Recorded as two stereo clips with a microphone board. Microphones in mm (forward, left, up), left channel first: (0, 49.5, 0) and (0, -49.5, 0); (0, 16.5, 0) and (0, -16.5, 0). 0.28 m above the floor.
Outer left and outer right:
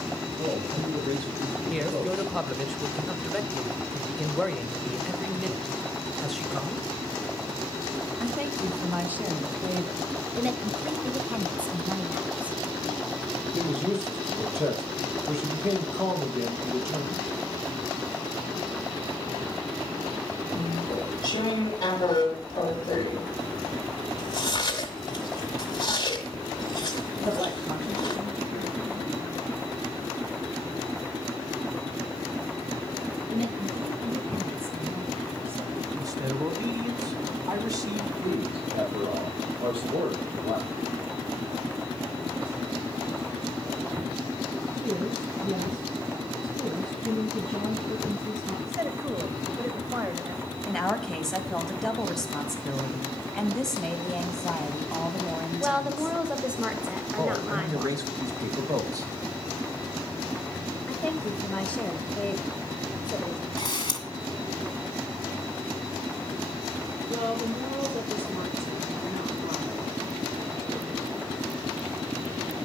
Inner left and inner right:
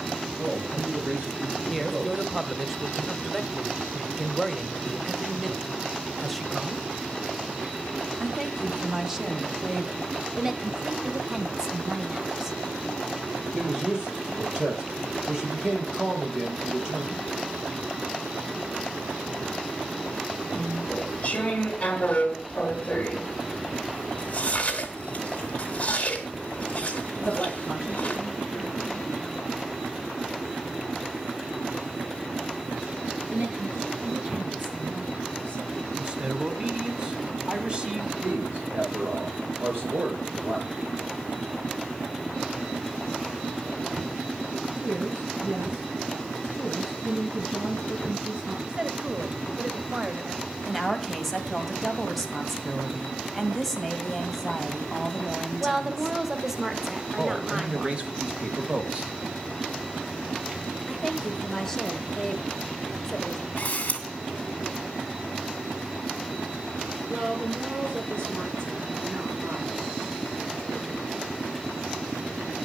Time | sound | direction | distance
0.4 | a man speaking | 45° right (ahead or behind) | 4.5 m
1.7 | a man speaking | centre (ahead or behind) | 1.0 m
8.2 | a woman speaking | 15° right (ahead or behind) | 1.2 m
10.4 | a woman speaking | 15° right (ahead or behind) | 1.0 m
13.5 | a man speaking | 25° right (ahead or behind) | 5.5 m
20.5 | chewing | 40° left (ahead or behind) | 2 m
27.2 | a man speaking | 45° right (ahead or behind) | 7.5 m
33.3 | a woman speaking | 65° right (ahead or behind) | 5 m
36.0 | a man speaking | 35° right (ahead or behind) | 1.5 m
38.2 | a man speaking | 65° right (ahead or behind) | 5 m
44.7 | a woman speaking | 45° right (ahead or behind) | 6 m
48.6 | a man speaking | 25° right (ahead or behind) | 1.0 m
50.7 | a woman speaking | 5° left (ahead or behind) | 1.7 m
55.6 | a woman speaking | 10° right (ahead or behind) | 1.1 m
57.2 | a man speaking | 35° right (ahead or behind) | 1.6 m
60.9 | a woman speaking | 15° left (ahead or behind) | 1.0 m
63.6 | a camera shutter | 45° left (ahead or behind) | 2.5 m
67.1 | a woman speaking | 65° right (ahead or behind) | 5 m